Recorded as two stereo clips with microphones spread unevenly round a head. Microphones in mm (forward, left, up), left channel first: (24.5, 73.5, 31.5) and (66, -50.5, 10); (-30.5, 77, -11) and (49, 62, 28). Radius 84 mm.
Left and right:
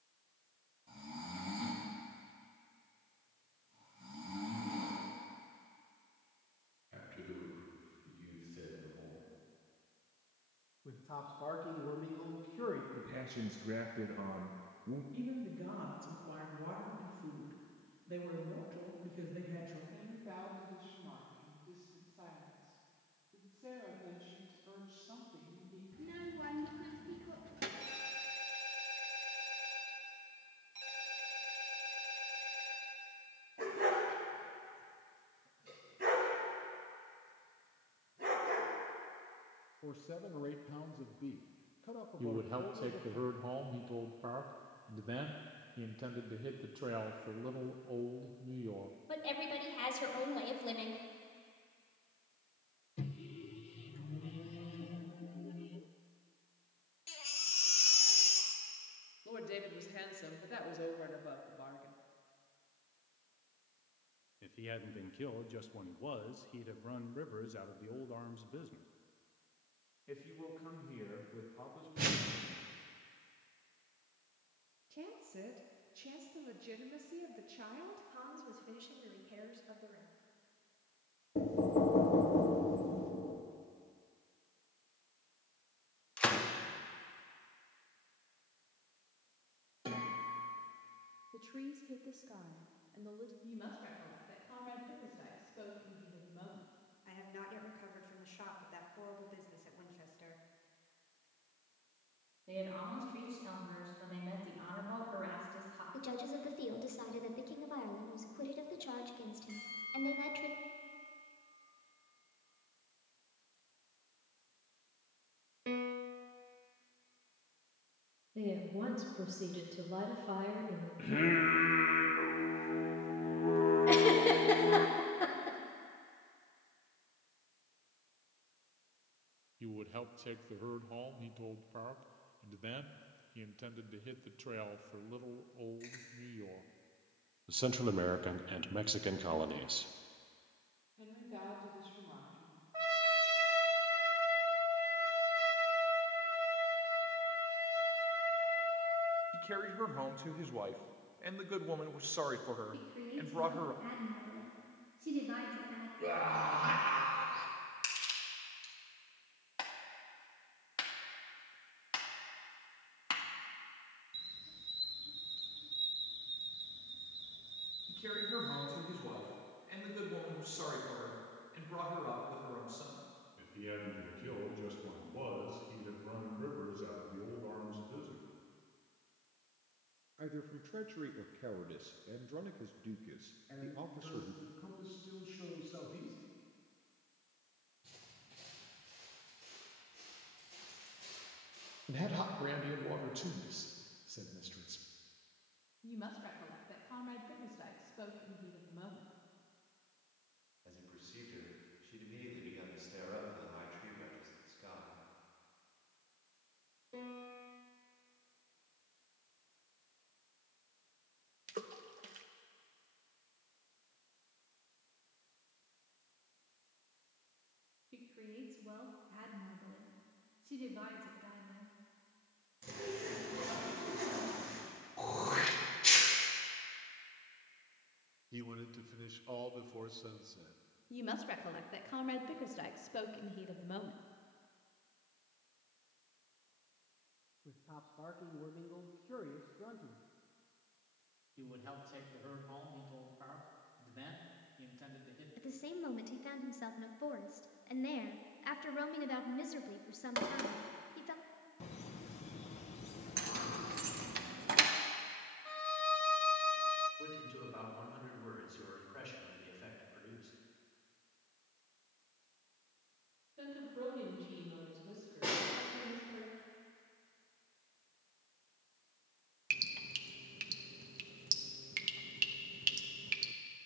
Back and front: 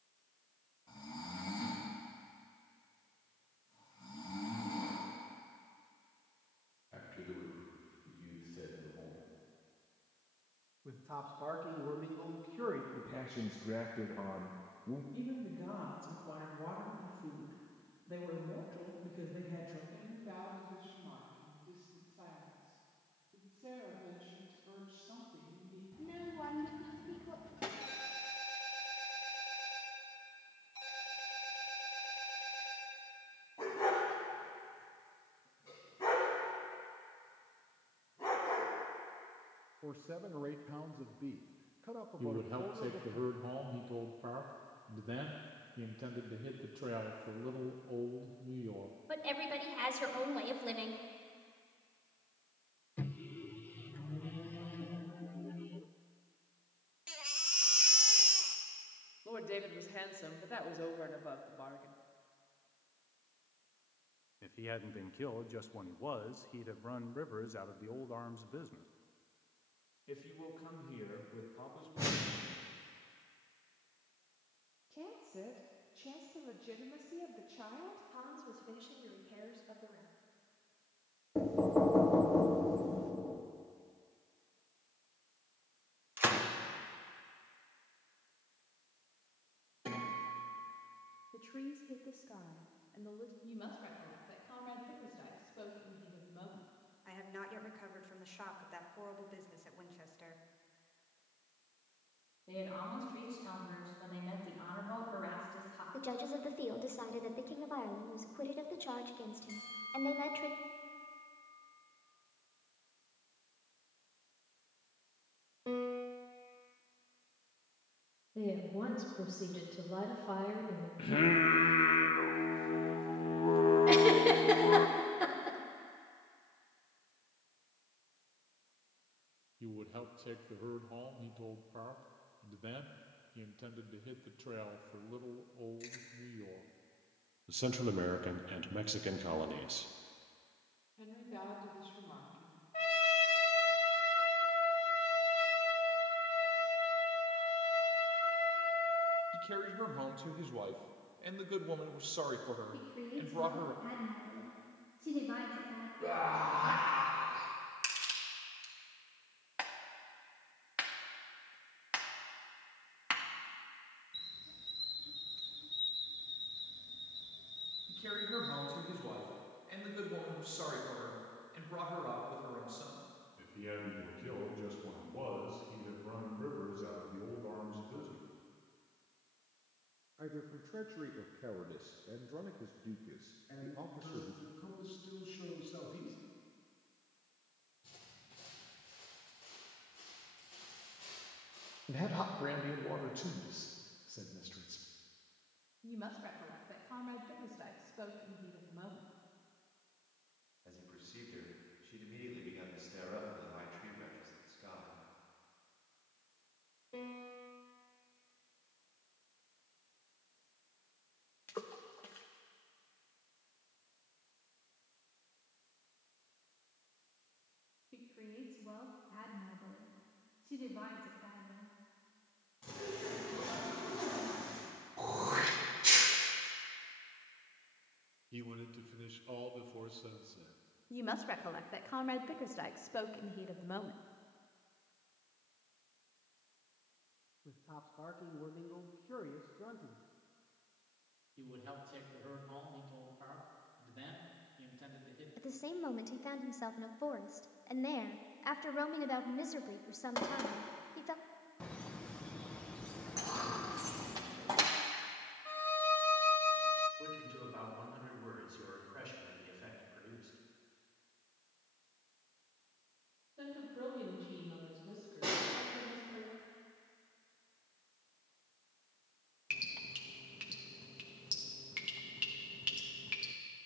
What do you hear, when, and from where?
0.9 s snoring: 130° right, 1.9 m
6.9 s a man speaking: 90° right, 6 m
10.8 s a man speaking: 55° left, 1.4 m
12.9 s a man speaking: 90° right, 0.7 m
15.1 s a woman speaking: 95° right, 3.5 m
19.9 s a woman speaking: 10° right, 2.5 m
25.9 s a child speaking: 80° right, 1.4 m
27.8 s a ringtone: 40° right, 3 m
33.6 s a dog barking: 105° right, 2.0 m
39.8 s a man speaking: 70° left, 0.6 m
42.2 s a man speaking: 15° right, 0.7 m
49.1 s a woman speaking: 60° left, 2.5 m
53.0 s a microwave: 85° left, 0.5 m
57.1 s a baby crying: 65° left, 1.0 m
59.2 s a woman speaking: 115° left, 1.2 m
64.4 s a man speaking: 145° left, 0.5 m
70.1 s a man speaking: 170° right, 1.3 m
72.0 s a whoosh: 90° right, 1.1 m
74.9 s a woman speaking: 100° right, 0.7 m
78.1 s a woman speaking: 60° right, 1.8 m
81.3 s knocking: 75° left, 1.3 m
86.2 s a gunshot: 30° left, 1.2 m
89.8 s a guitar: 20° right, 3.5 m
91.3 s a woman speaking: 130° right, 0.9 m
93.4 s a woman speaking: 165° left, 1.8 m
97.0 s a woman speaking: 75° left, 1.7 m
102.5 s a woman speaking: 125° right, 2.5 m
105.9 s a woman speaking: 105° left, 1.3 m
109.5 s a bell: 160° right, 4 m
115.7 s a piano: 85° right, 0.6 m
118.3 s a woman speaking: 115° right, 1.9 m
121.0 s singing: 145° left, 0.8 m
123.9 s a giggle: 40° left, 1.6 m
129.6 s a man speaking: 35° right, 0.6 m
135.8 s chewing: 175° left, 1.3 m
137.5 s a man speaking: 25° right, 0.7 m
141.0 s a woman speaking: 135° right, 3 m
142.7 s a trumpet: 145° right, 0.8 m
149.3 s a man speaking: straight ahead, 0.9 m
152.7 s a woman speaking: 85° right, 2.0 m
156.0 s a scream: 80° right, 2.5 m
157.8 s crushing: 45° left, 3 m
159.6 s a clap: 55° left, 1.5 m
164.1 s a squeak: 60° right, 1.5 m
167.9 s a man speaking: straight ahead, 5.5 m
173.4 s a man speaking: 45° right, 4.5 m
180.2 s a man speaking: 40° right, 0.5 m
183.5 s a man speaking: 165° right, 3.5 m
187.8 s footsteps: 130° right, 2.5 m; by 191.8 s 125° right, 6 m
191.9 s a man speaking: 120° right, 1.2 m
195.8 s a woman speaking: 45° left, 1.7 m
200.7 s a man speaking: 35° right, 5 m
206.9 s a piano: 135° right, 1.9 m
211.5 s a splash: 95° right, 0.6 m
217.9 s a woman speaking: 120° right, 1.2 m
222.6 s a zipper: 95° right, 2.5 m
225.0 s throat clearing: 25° left, 5 m
228.3 s a man speaking: 15° right, 0.9 m
230.9 s a woman speaking: 145° left, 0.7 m
237.4 s a man speaking: 175° right, 0.6 m
241.4 s a man speaking: 5° right, 3.5 m
245.4 s a woman speaking: 115° left, 0.9 m
250.2 s a crack: 105° right, 1.0 m
251.6 s laughter: 80° left, 0.6 m
253.2 s keys jangling: 65° right, 0.8 m
255.4 s a violin: 65° left, 0.9 m
257.0 s a man speaking: 20° left, 4.5 m
263.4 s a woman speaking: 35° right, 5 m
265.2 s a snare drum: 5° left, 6.5 m
269.5 s dripping: 70° right, 0.7 m